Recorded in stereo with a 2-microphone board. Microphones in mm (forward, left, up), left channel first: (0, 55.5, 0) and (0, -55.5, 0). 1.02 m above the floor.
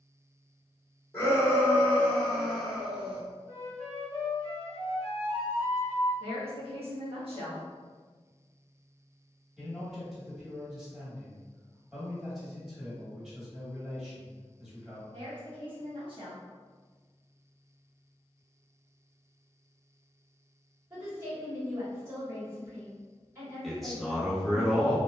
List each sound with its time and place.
1.1 s a shout: 25° left (ahead or behind), 0.8 m; by 3.2 s 10° right (ahead or behind), 1.1 m
3.5 s a flute: 40° left (ahead or behind), 0.9 m
6.2 s a woman speaking: 60° right (ahead or behind), 1.2 m
9.6 s a man speaking: 5° right (ahead or behind), 1.4 m
15.1 s a woman speaking: 50° right (ahead or behind), 1.0 m
20.9 s a woman speaking: 25° right (ahead or behind), 1.4 m
23.6 s a man speaking: centre (ahead or behind), 0.9 m